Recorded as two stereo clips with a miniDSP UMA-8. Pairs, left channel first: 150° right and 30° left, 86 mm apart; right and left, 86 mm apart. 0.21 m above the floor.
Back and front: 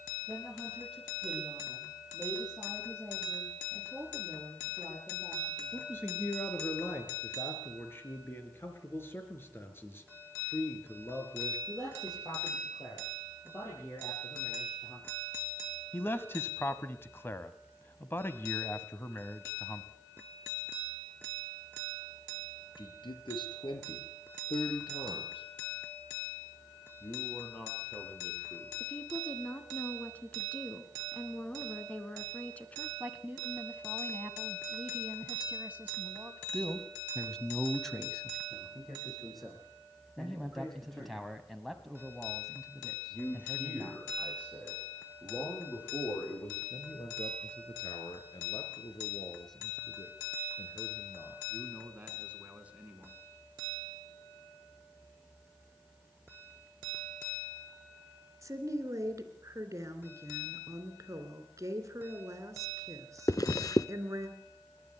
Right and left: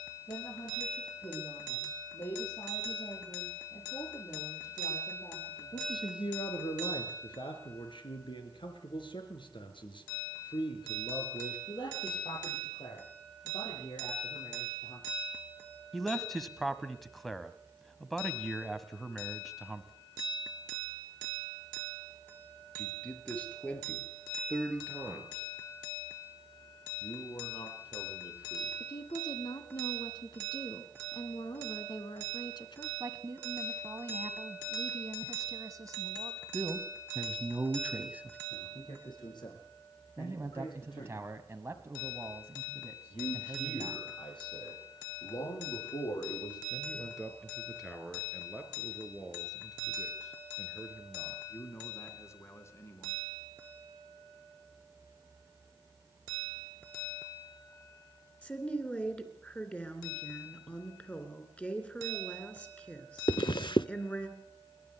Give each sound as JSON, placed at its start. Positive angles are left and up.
{"t": 0.3, "sound": "a woman speaking", "azimuth_deg": -50, "distance_m": 7.5}
{"t": 5.7, "sound": "a man speaking", "azimuth_deg": -90, "distance_m": 4.0}
{"t": 11.7, "sound": "a man speaking", "azimuth_deg": -80, "distance_m": 8.0}
{"t": 15.9, "sound": "a man speaking", "azimuth_deg": -175, "distance_m": 1.1}
{"t": 22.8, "sound": "a man speaking", "azimuth_deg": -165, "distance_m": 4.5}
{"t": 27.0, "sound": "a man speaking", "azimuth_deg": -80, "distance_m": 7.0}
{"t": 28.8, "sound": "a woman speaking", "azimuth_deg": -80, "distance_m": 2.5}
{"t": 33.0, "sound": "a woman speaking", "azimuth_deg": 85, "distance_m": 1.2}
{"t": 36.5, "sound": "a man speaking", "azimuth_deg": 130, "distance_m": 1.3}
{"t": 38.5, "sound": "a man speaking", "azimuth_deg": -65, "distance_m": 9.0}
{"t": 40.2, "sound": "a man speaking", "azimuth_deg": 115, "distance_m": 1.4}
{"t": 43.1, "sound": "a man speaking", "azimuth_deg": -80, "distance_m": 9.5}
{"t": 46.7, "sound": "a man speaking", "azimuth_deg": -175, "distance_m": 3.5}
{"t": 51.5, "sound": "a man speaking", "azimuth_deg": -40, "distance_m": 3.0}
{"t": 58.4, "sound": "a woman speaking", "azimuth_deg": -20, "distance_m": 3.0}
{"t": 63.3, "sound": "a zipper", "azimuth_deg": -110, "distance_m": 0.5}